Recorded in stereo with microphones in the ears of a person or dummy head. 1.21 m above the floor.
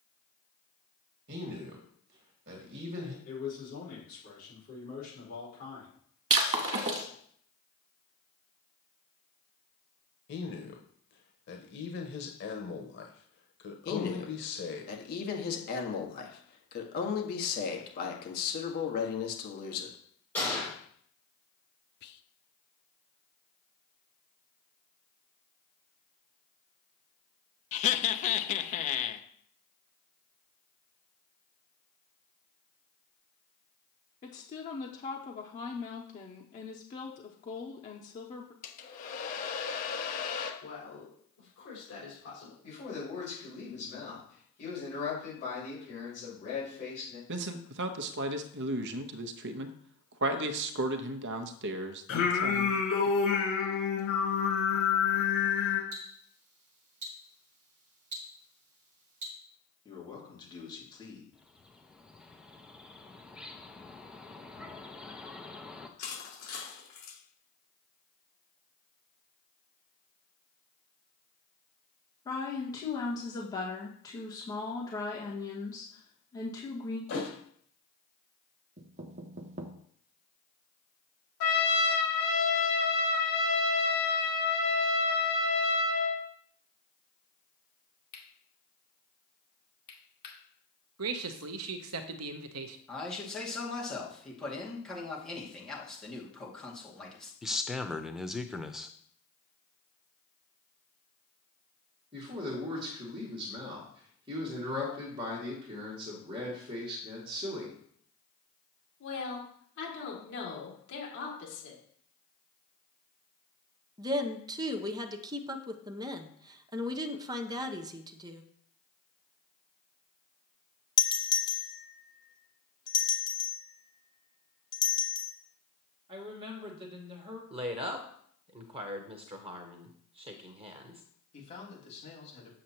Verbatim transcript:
He knew that even it was his only expression for emotion of all kind. He knew that even his animal life could he only knew be saved. That even his animal life could only be saved by a considerable readiness to lose it. It stood on the top of a high mountain and is built of gold and silver. Well, of course that is possible. Before the words could leave his mouth, he was interrupted by the appearance of red-faced Nick. Vincent, without the slightest allusion to this treatment, quietly escorted him downstairs. You are welcome to do as you please. Fry in two ounces of butter, two small dry onions, and two green... Graciously, she accepted the invitation. I should say so myself, he put in, coming off anything else the new proconsul might have... He stammered in his eagerness. Before the words could leave his mouth, he was interrupted by the appearance of red-faced Ned Silly. Well, I don't know. They're opposite. Then, too, we had to keep up with the men, and we didn't find that easy to do. I remembered that in the hurt... Laid up? Inquired Mister Harmon, shaking hands. He found that the snails had a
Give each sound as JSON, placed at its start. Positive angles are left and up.
{"t": 1.3, "sound": "a man speaking", "side_deg": -45, "distance_m": 1.9}
{"t": 3.2, "sound": "a man speaking", "side_deg": 50, "distance_m": 4.0}
{"t": 6.3, "sound": "breaking glass", "side_deg": -30, "distance_m": 1.1}
{"t": 10.3, "sound": "a man speaking", "side_deg": 55, "distance_m": 1.0}
{"t": 13.8, "sound": "a man speaking", "side_deg": 55, "distance_m": 1.5}
{"t": 20.4, "sound": "a gunshot", "side_deg": 15, "distance_m": 5.0}
{"t": 22.0, "sound": "whispering", "side_deg": 55, "distance_m": 0.5}
{"t": 27.7, "sound": "laughter", "side_deg": 40, "distance_m": 0.8}
{"t": 34.2, "sound": "a woman speaking", "side_deg": 40, "distance_m": 0.7}
{"t": 38.6, "sound": "a hair dryer", "side_deg": 50, "distance_m": 1.1}
{"t": 40.6, "sound": "a man speaking", "side_deg": 70, "distance_m": 4.0}
{"t": 42.6, "sound": "a man speaking", "side_deg": 45, "distance_m": 5.0}
{"t": 47.3, "sound": "a man speaking", "side_deg": -60, "distance_m": 0.8}
{"t": 52.1, "sound": "singing", "side_deg": 80, "distance_m": 5.0}
{"t": 55.9, "sound": "ticking", "side_deg": -40, "distance_m": 2.0}
{"t": 59.9, "sound": "a man speaking", "side_deg": 25, "distance_m": 2.5}
{"t": 61.3, "sound": "a bird", "side_deg": 0, "distance_m": 0.7}
{"t": 66.0, "sound": "crushing", "side_deg": 60, "distance_m": 4.5}
{"t": 72.2, "sound": "a woman speaking", "side_deg": 20, "distance_m": 1.6}
{"t": 77.1, "sound": "a thud", "side_deg": 70, "distance_m": 4.0}
{"t": 78.8, "sound": "knocking", "side_deg": -35, "distance_m": 0.6}
{"t": 81.4, "sound": "a trumpet", "side_deg": 70, "distance_m": 1.5}
{"t": 88.1, "sound": "cutlery clinking", "side_deg": 55, "distance_m": 1.5}
{"t": 91.0, "sound": "a man speaking", "side_deg": -70, "distance_m": 0.6}
{"t": 92.9, "sound": "a man speaking", "side_deg": 10, "distance_m": 2.0}
{"t": 97.4, "sound": "a man speaking", "side_deg": 0, "distance_m": 0.5}
{"t": 102.1, "sound": "a man speaking", "side_deg": -25, "distance_m": 2.5}
{"t": 109.0, "sound": "a woman speaking", "side_deg": 70, "distance_m": 2.0}
{"t": 114.0, "sound": "a woman speaking", "side_deg": -15, "distance_m": 0.6}
{"t": 121.0, "sound": "a doorbell", "side_deg": 20, "distance_m": 1.2}
{"t": 126.1, "sound": "a woman speaking", "side_deg": -25, "distance_m": 2.0}
{"t": 127.5, "sound": "a woman speaking", "side_deg": -25, "distance_m": 0.7}
{"t": 131.3, "sound": "a man speaking", "side_deg": 40, "distance_m": 3.0}